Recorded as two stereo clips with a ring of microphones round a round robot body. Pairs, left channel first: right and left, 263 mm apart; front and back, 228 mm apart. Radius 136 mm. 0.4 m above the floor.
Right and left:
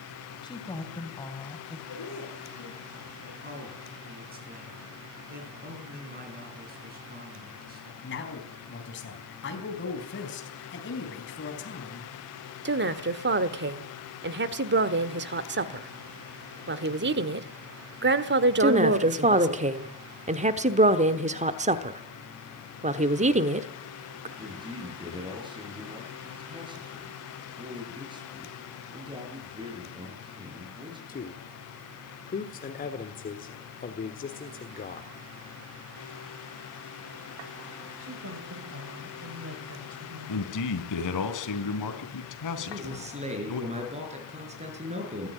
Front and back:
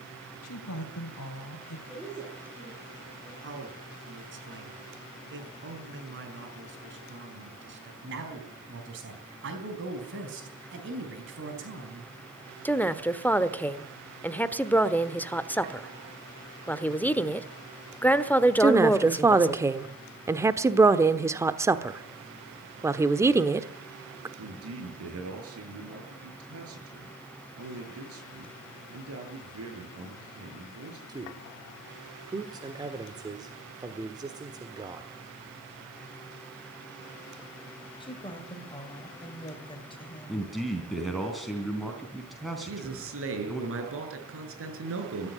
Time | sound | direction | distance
0.4 | a woman speaking | 15° right | 3 m
1.9 | a woman speaking | 100° right | 7.5 m
3.4 | a man speaking | 145° left | 5 m
8.0 | a man speaking | 135° right | 4.5 m
12.7 | a woman speaking | 80° left | 1.3 m
18.6 | a woman speaking | 115° left | 1.1 m
24.4 | a man speaking | 165° left | 6.5 m
31.1 | a man speaking | 120° right | 1.6 m
38.0 | a woman speaking | 65° left | 2.5 m
40.3 | a man speaking | 90° right | 3.5 m
42.6 | a man speaking | 155° left | 5 m